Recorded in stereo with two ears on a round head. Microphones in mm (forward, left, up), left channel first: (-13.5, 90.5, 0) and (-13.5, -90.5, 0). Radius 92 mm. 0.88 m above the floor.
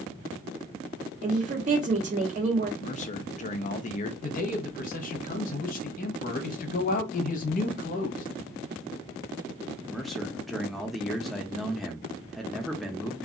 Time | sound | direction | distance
1.2 | a woman speaking | 40° right (ahead or behind) | 1.2 m
2.8 | a man speaking | 40° left (ahead or behind) | 0.5 m
4.2 | a man speaking | 40° left (ahead or behind) | 0.7 m
9.9 | a man speaking | centre (ahead or behind) | 0.6 m